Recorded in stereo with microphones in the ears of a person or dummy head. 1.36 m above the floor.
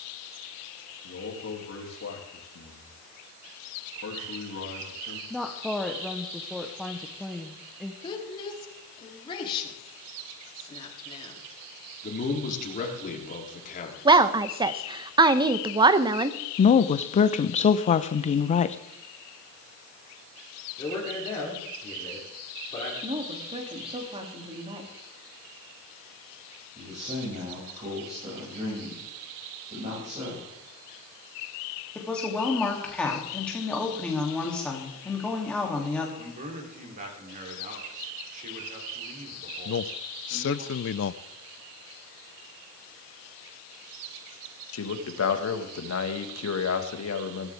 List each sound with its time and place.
1.0 s a man speaking: 65° left (ahead or behind), 2.5 m
5.3 s a woman speaking: centre (ahead or behind), 1.0 m
8.0 s a woman speaking: 25° left (ahead or behind), 3 m
12.0 s a man speaking: 50° left (ahead or behind), 3 m
14.1 s a woman speaking: 20° right (ahead or behind), 0.8 m
16.6 s a woman speaking: 35° left (ahead or behind), 0.8 m
20.8 s a man speaking: 20° left (ahead or behind), 3.5 m
23.0 s a woman speaking: 25° right (ahead or behind), 3 m
26.8 s a man speaking: 40° right (ahead or behind), 6.5 m
31.9 s a woman speaking: 5° left (ahead or behind), 3 m
36.2 s a man speaking: 45° right (ahead or behind), 3.5 m
39.6 s a man speaking: 65° left (ahead or behind), 0.6 m
44.7 s a man speaking: 75° left (ahead or behind), 1.8 m